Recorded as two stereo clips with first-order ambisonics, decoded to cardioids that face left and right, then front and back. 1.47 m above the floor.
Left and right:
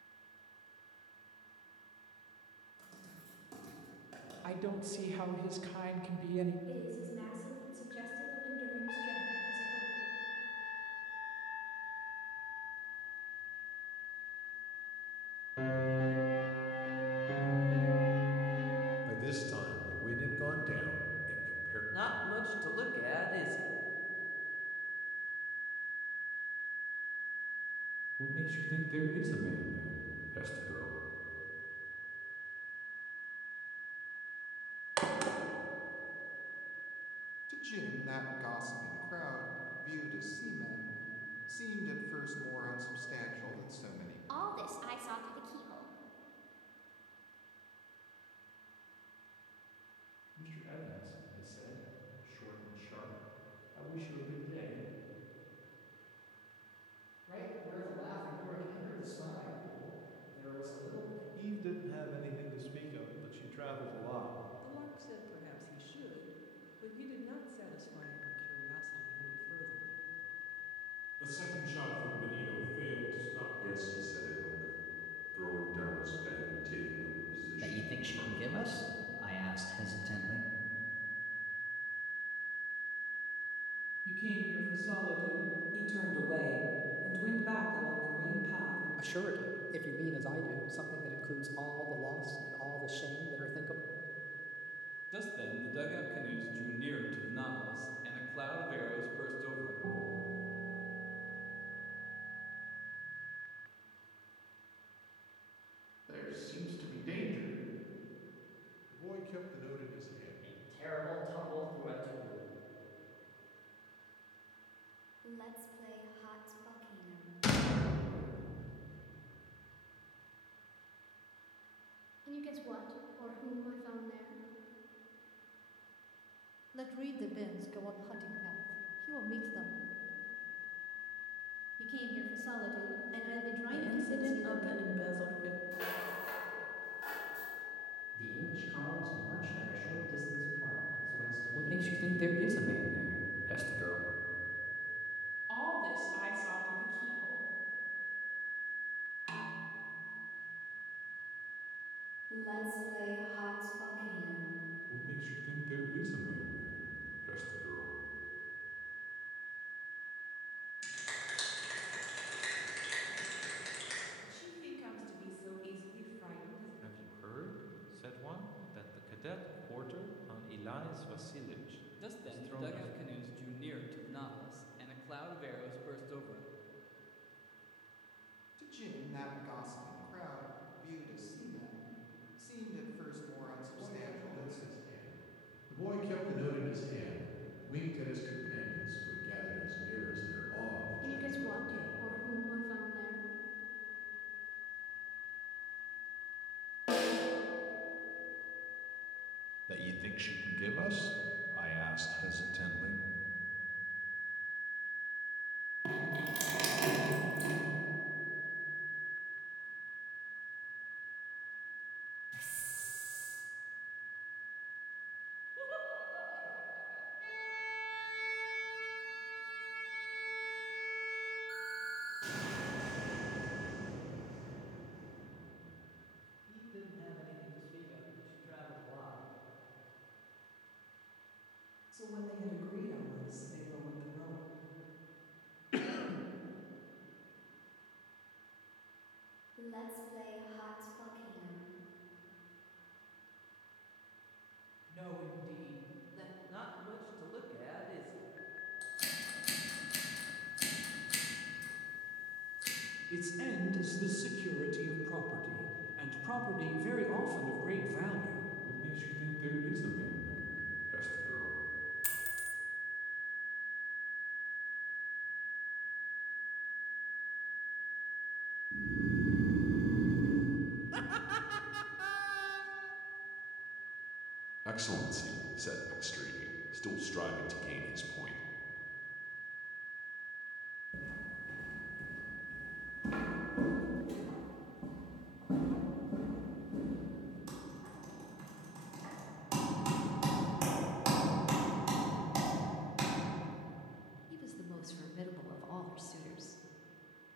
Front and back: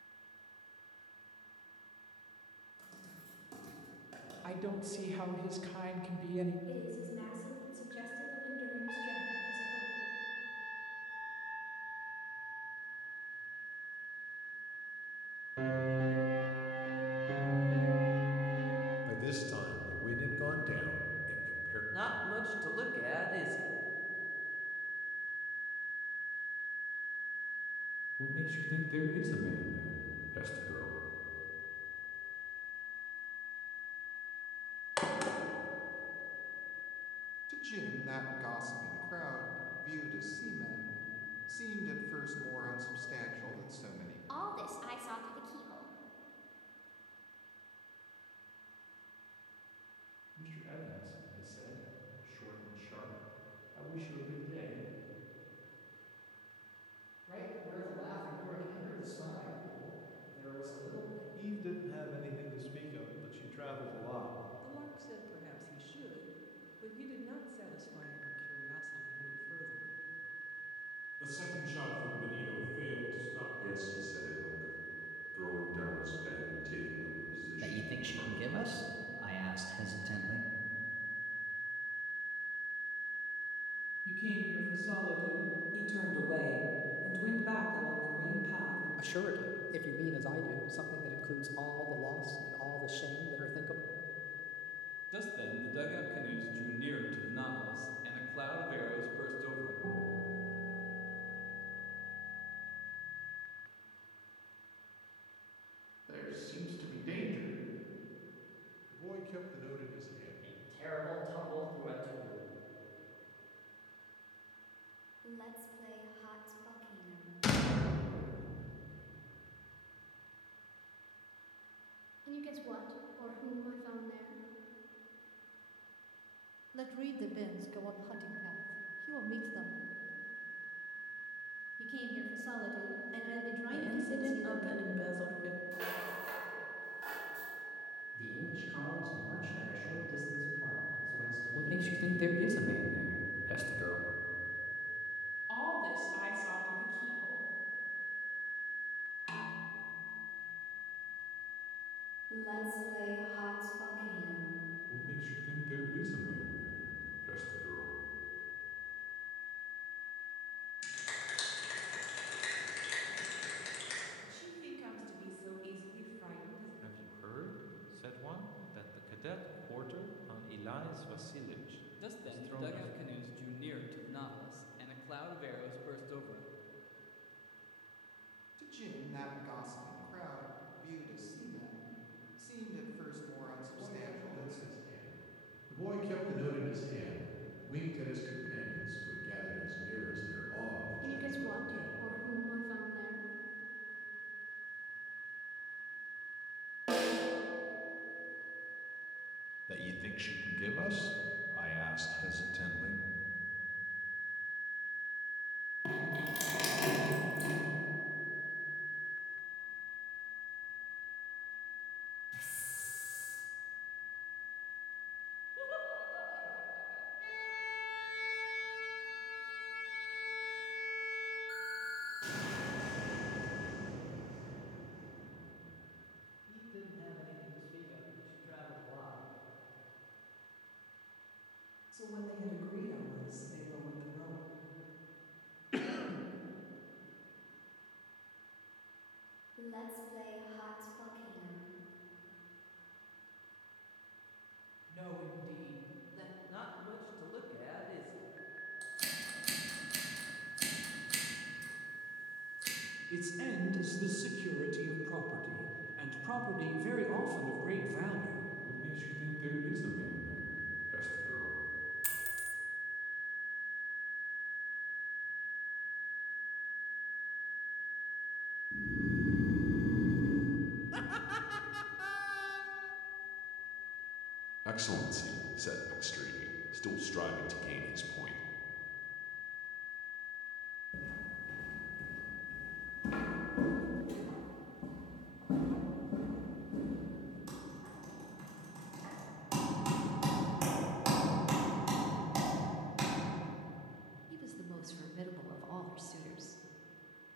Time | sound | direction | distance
2.8 | writing | 145° right | 2 m
4.4 | a woman speaking | 110° right | 0.7 m
6.7 | a woman speaking | 5° left | 1.9 m
8.9 | a trumpet | 80° left | 0.7 m
15.6 | a piano | 175° left | 1.1 m
19.1 | a man speaking | 10° left | 0.9 m
21.9 | a woman speaking | 95° left | 0.9 m
28.2 | a man speaking | 15° right | 0.9 m
35.0 | a crack | 75° right | 0.7 m
37.5 | a man speaking | 110° left | 0.8 m
44.3 | a woman speaking | 95° right | 0.8 m
50.4 | a man speaking | 115° left | 1.4 m
57.3 | a man speaking | 80° left | 2 m
61.4 | a man speaking | 75° right | 1.0 m
64.6 | a woman speaking | 95° left | 0.9 m
71.2 | a man speaking | 105° left | 2.5 m
73.6 | a man speaking | 160° right | 1.4 m
77.6 | a man speaking | 165° right | 0.6 m
84.0 | a woman speaking | 30° right | 2.5 m
85.7 | a woman speaking | 15° left | 1.5 m
89.0 | a man speaking | straight ahead | 0.6 m
95.1 | a man speaking | 165° right | 1.1 m
99.8 | a piano | 130° right | 0.5 m
106.1 | a man speaking | 170° right | 2.5 m
108.9 | a man speaking | 125° left | 1.2 m
110.4 | a man speaking | 145° left | 2.5 m
115.2 | a woman speaking | 120° right | 1.1 m
117.4 | a door slam | 50° left | 1.0 m
122.3 | a woman speaking | 165° right | 0.9 m
126.7 | a woman speaking | straight behind | 0.7 m
131.8 | a woman speaking | 130° right | 1.0 m
133.7 | a woman speaking | 75° left | 1.0 m
135.7 | a rattle | 140° left | 2 m
138.1 | a man speaking | 160° left | 3 m
141.6 | a man speaking | 20° left | 0.9 m
145.5 | a woman speaking | 20° right | 1.9 m
149.3 | a snare drum | 125° right | 1.3 m
152.3 | a woman speaking | 150° left | 3 m
154.9 | a man speaking | 95° right | 1.5 m
160.8 | a finger snap | 15° left | 2.0 m
164.2 | a woman speaking | 155° left | 1.6 m
166.8 | a man speaking | 160° right | 0.7 m
172.0 | a man speaking | 5° left | 0.7 m
178.6 | a man speaking | 145° left | 1.3 m
183.7 | a man speaking | 55° left | 2.0 m
185.7 | a man speaking | 105° left | 1.3 m
191.0 | a woman speaking | 175° right | 1.2 m
196.9 | a snare drum | 120° left | 1.4 m
199.7 | a man speaking | 70° right | 0.8 m
205.8 | dripping | 55° right | 1.5 m
212.3 | a hiss | 75° right | 1.2 m
215.6 | laughter | 25° right | 1.3 m
217.2 | a violin | 10° right | 2.5 m
221.5 | an explosion | 165° right | 1.9 m
226.5 | a man speaking | 5° left | 1.7 m
231.9 | a woman speaking | 25° left | 2.5 m
235.7 | a cough | 75° left | 0.7 m
239.6 | a woman speaking | 35° left | 2.5 m
244.9 | a woman speaking | 170° right | 2.0 m
246.5 | a woman speaking | 10° right | 0.7 m
248.8 | scissors | 140° left | 1.3 m
253.1 | a man speaking | 150° right | 1.0 m
258.6 | a man speaking | 120° right | 1.7 m
262.0 | a dropped coin | 110° left | 0.8 m
268.7 | snoring | 70° right | 0.9 m
270.9 | laughter | 100° right | 0.5 m
274.6 | a man speaking | 20° left | 0.8 m
280.9 | footsteps | 55° right | 2 m
287.5 | typing on a keyboard | 135° right | 2.5 m
294.3 | a woman speaking | 135° left | 0.8 m